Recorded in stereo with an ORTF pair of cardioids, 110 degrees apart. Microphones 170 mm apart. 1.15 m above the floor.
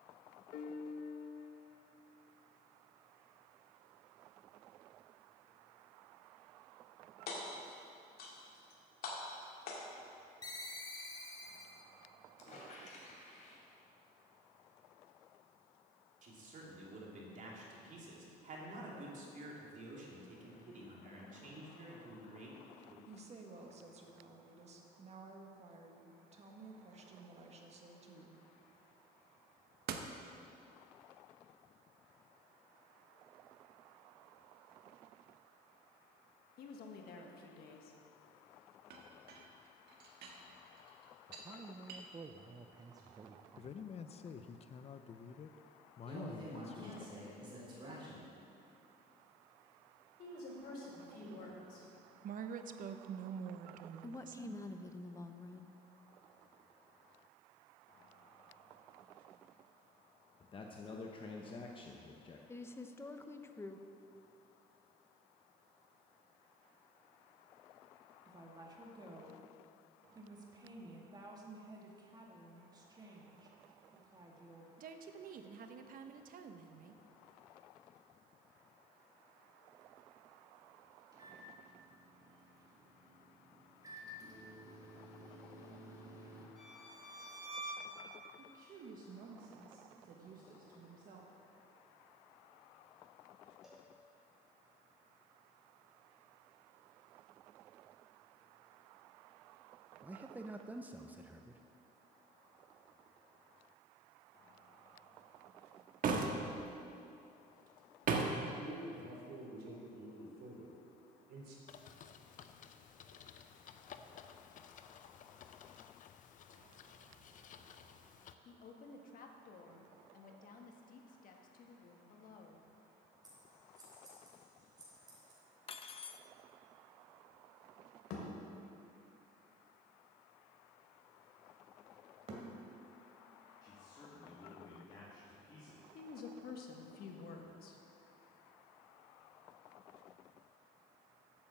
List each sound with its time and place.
0.5 s a piano: 65° left, 0.7 m
7.3 s hammering: 65° left, 2.5 m
10.4 s a ringtone: 25° left, 1.7 m
12.4 s a squeak: 45° left, 3 m
16.2 s a man speaking: 50° right, 3 m
23.1 s a woman speaking: 40° right, 1.6 m
29.9 s a door slam: 65° right, 0.9 m
36.6 s a woman speaking: 70° left, 1.6 m
38.9 s a clink: 70° right, 1.7 m
41.3 s a man speaking: 25° right, 0.5 m
43.6 s a man speaking: 40° left, 0.6 m
46.0 s a man speaking: 30° right, 4 m
50.2 s a woman speaking: 65° left, 4 m
52.2 s a woman speaking: 55° right, 0.7 m
54.0 s a woman speaking: 20° left, 0.7 m
60.4 s a man speaking: 30° left, 0.8 m
62.5 s a woman speaking: 15° left, 0.8 m
68.2 s a woman speaking: 25° right, 1.9 m
74.8 s a woman speaking: 55° right, 1.0 m
81.1 s a microwave: 20° right, 2 m
86.6 s a violin: straight ahead, 4 m
88.4 s a woman speaking: 55° right, 1.3 m
93.6 s a cowbell: straight ahead, 4 m
100.0 s a man speaking: 10° right, 0.6 m
106.0 s a door slam: 55° right, 1.3 m
108.5 s a man speaking: 70° right, 3 m
111.7 s a bird: 50° left, 0.6 m
118.5 s a woman speaking: 55° left, 1.5 m
123.2 s scissors: 25° right, 4.5 m
125.7 s cutlery clinking: 35° left, 0.6 m
128.1 s a thud: 65° left, 2.5 m
132.3 s a thud: 40° right, 2 m
133.6 s a man speaking: 25° left, 2 m
135.9 s a woman speaking: 65° left, 1.3 m